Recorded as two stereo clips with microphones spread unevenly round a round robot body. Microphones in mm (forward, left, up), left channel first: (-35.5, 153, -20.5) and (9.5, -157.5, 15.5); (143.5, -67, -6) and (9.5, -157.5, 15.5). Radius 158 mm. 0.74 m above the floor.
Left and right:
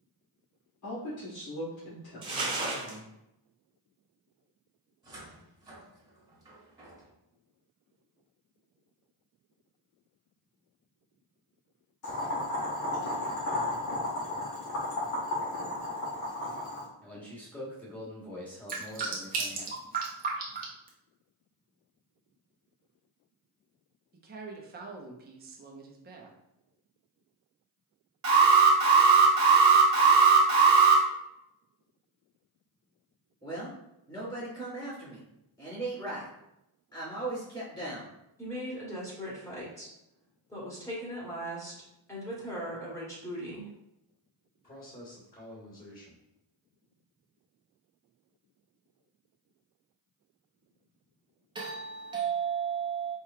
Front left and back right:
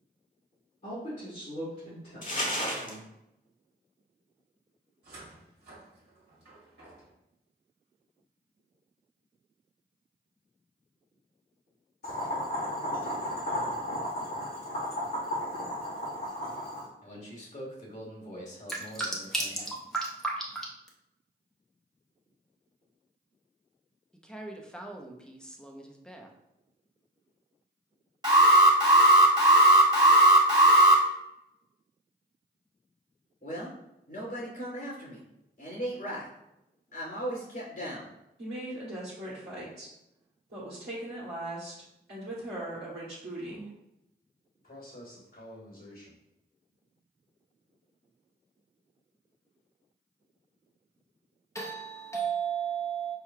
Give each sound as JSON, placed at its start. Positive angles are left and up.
{"t": 0.8, "sound": "a woman speaking", "azimuth_deg": 80, "distance_m": 2.5}
{"t": 2.2, "sound": "crumpling", "azimuth_deg": -5, "distance_m": 1.1}
{"t": 5.0, "sound": "a cupboard door", "azimuth_deg": -160, "distance_m": 1.7}
{"t": 12.0, "sound": "boiling", "azimuth_deg": 70, "distance_m": 2.0}
{"t": 17.0, "sound": "a man speaking", "azimuth_deg": 15, "distance_m": 1.5}
{"t": 18.7, "sound": "dripping", "azimuth_deg": -35, "distance_m": 0.9}
{"t": 24.1, "sound": "a woman speaking", "azimuth_deg": -35, "distance_m": 0.7}
{"t": 28.2, "sound": "an alarm", "azimuth_deg": -90, "distance_m": 1.7}
{"t": 33.4, "sound": "a man speaking", "azimuth_deg": 25, "distance_m": 2.5}
{"t": 38.4, "sound": "a woman speaking", "azimuth_deg": 175, "distance_m": 2.0}
{"t": 44.6, "sound": "a man speaking", "azimuth_deg": 40, "distance_m": 2.5}
{"t": 51.5, "sound": "a doorbell", "azimuth_deg": -10, "distance_m": 0.9}